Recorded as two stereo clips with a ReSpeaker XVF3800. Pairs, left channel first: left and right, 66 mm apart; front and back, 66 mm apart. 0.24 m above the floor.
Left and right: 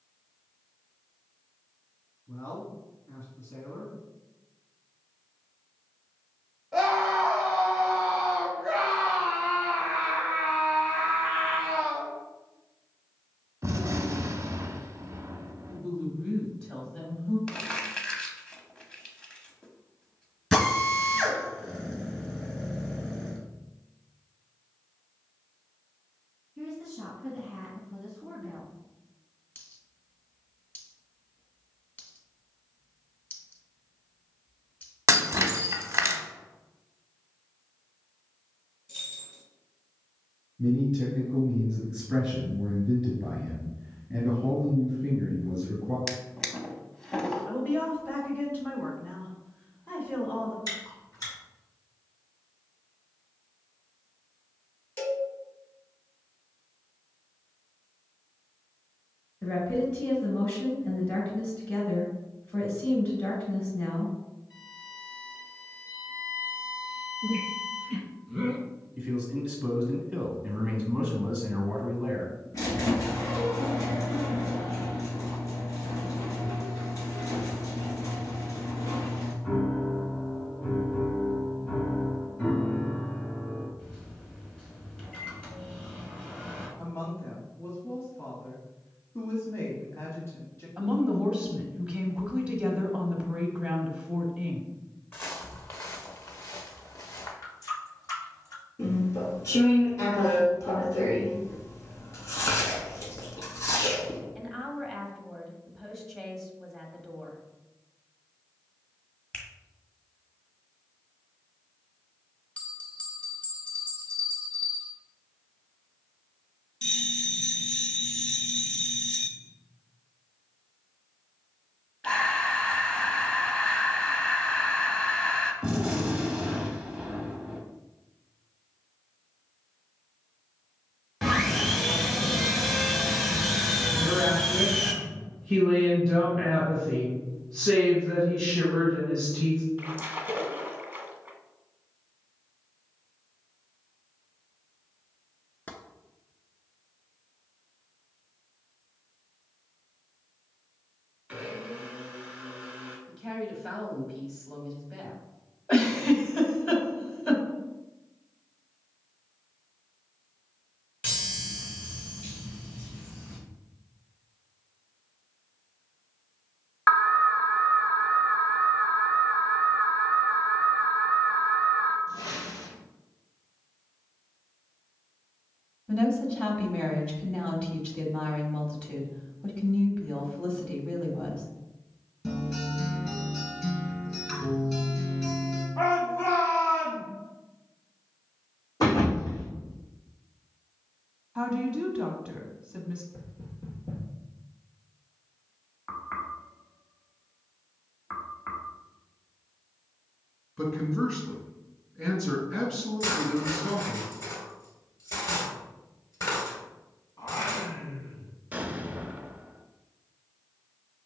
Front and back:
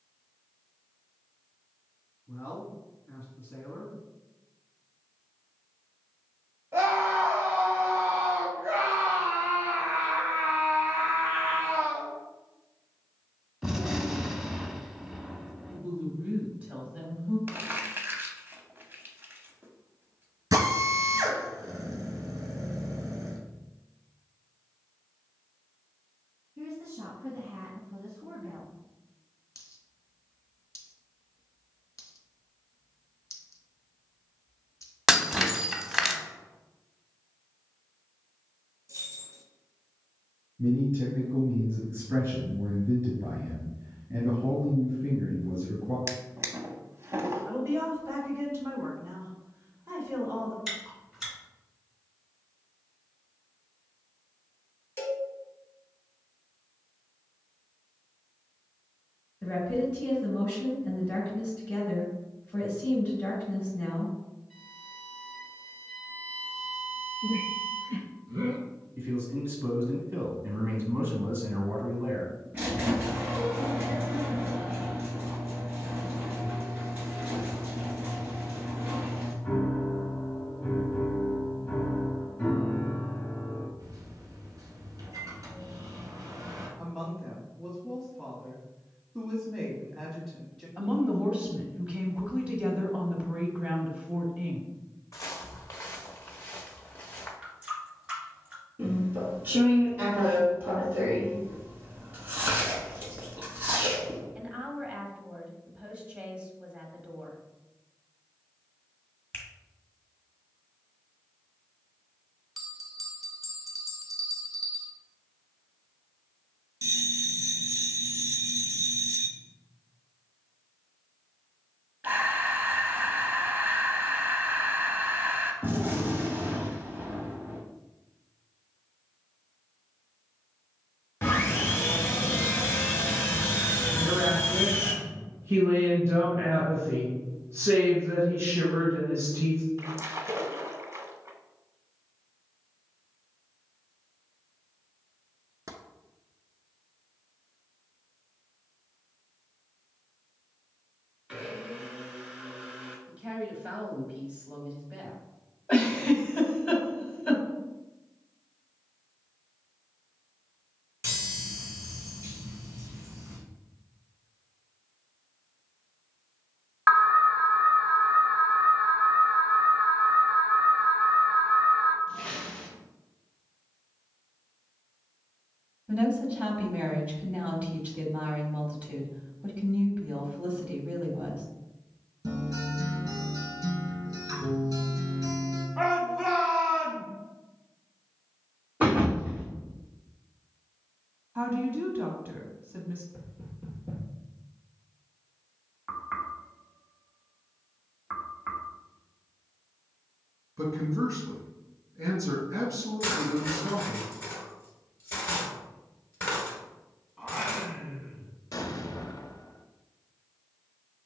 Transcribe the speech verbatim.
"Well?" asked the sailor. Boolooroo tells them who Here's the shop for the hat and for the sword belt. Many technical means of expression were invented by him, and a wholly new fingering was required. I will be off back again to my work now. I feel all the... The rapidity of the motion and the darkness together, for it seemed darkness now. He feels indisposed and ill, and remains motionless in her watery lair. Among them was Wolfsfather, who was made adjutant general. Among the horsemen who came quickly together on the parade ground of Fort Ing. Chewing Echo, Part three. An hour afterward, the post-chaise was at the door. Thereafter, he lay in dumb apathy, save that he shivered and his teeth. He carried a fowling piece slung at his back. For no such happy marriage could now teach the admiring multitude what connubial felicity really was. How do you do, Doctor? Said Miss. But conversely, answer absolutely unstoppable.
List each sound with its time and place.
2.3 s a man speaking: 45° left, 2.0 m
6.7 s a scream: 175° right, 1.2 m
13.6 s a gunshot: 95° right, 0.8 m
15.7 s a woman speaking: 150° left, 1.2 m
17.5 s crumpling: 155° left, 0.7 m
20.5 s a drill: 170° left, 1.7 m
26.6 s a woman speaking: straight behind, 1.8 m
29.6 s a dropped coin: 30° left, 0.9 m
35.1 s breaking glass: 100° right, 0.6 m
38.9 s keys jangling: 170° left, 1.6 m
40.6 s a man speaking: 170° right, 1.6 m
46.1 s a drawer: 165° left, 0.6 m
47.5 s a woman speaking: 140° left, 1.8 m
50.7 s chewing: 100° left, 2.5 m
55.0 s a cowbell: 45° left, 1.0 m
59.4 s a woman speaking: 55° left, 1.7 m
64.5 s a violin: 80° left, 2 m
67.2 s a squeak: 170° left, 1.8 m
69.0 s a man speaking: 175° right, 1.4 m
72.5 s a squeak: 115° left, 1.9 m
79.4 s a piano: 40° left, 1.1 m
83.8 s a microwave: 160° left, 1.9 m
86.8 s a woman speaking: 90° left, 1.2 m
90.8 s a woman speaking: 145° right, 1.2 m
95.1 s footsteps: 30° left, 0.8 m; by 97.3 s 65° left, 1.8 m
97.4 s a running tap: 110° left, 1.9 m
98.8 s chewing: 120° left, 1.3 m
104.3 s a woman speaking: 170° left, 0.9 m
109.3 s a finger snap: 35° left, 1.2 m
112.6 s a bell: 100° left, 0.9 m
116.8 s a bell: 165° left, 0.5 m
122.0 s breathing: 150° left, 0.6 m
125.6 s a gunshot: 160° right, 1.1 m
131.2 s sawing: 10° left, 0.9 m
133.9 s a woman speaking: 170° left, 1.3 m
139.8 s a splash: 145° right, 0.6 m
145.7 s tapping: 155° left, 0.6 m
151.3 s a blender: 130° right, 1.4 m
153.1 s a woman speaking: 170° left, 1.3 m
155.7 s a giggle: 45° left, 1.3 m
161.0 s a chime: 150° left, 2 m
166.9 s an alarm: 135° left, 0.7 m
172.1 s a whoosh: 70° left, 1.2 m
175.9 s a woman speaking: 145° left, 1.1 m
182.2 s a guitar: 175° left, 1.6 m
185.8 s a shout: 100° left, 1.3 m
188.8 s a thud: 115° left, 2.5 m
191.3 s a woman speaking: 150° right, 1.1 m
193.1 s knocking: 105° left, 1.5 m
195.9 s knocking: 125° left, 1.0 m
200.6 s a man speaking: 170° left, 2 m
203.0 s cutlery clinking: 60° left, 1.9 m
207.2 s singing: 85° left, 1.1 m
208.5 s an explosion: 25° right, 0.5 m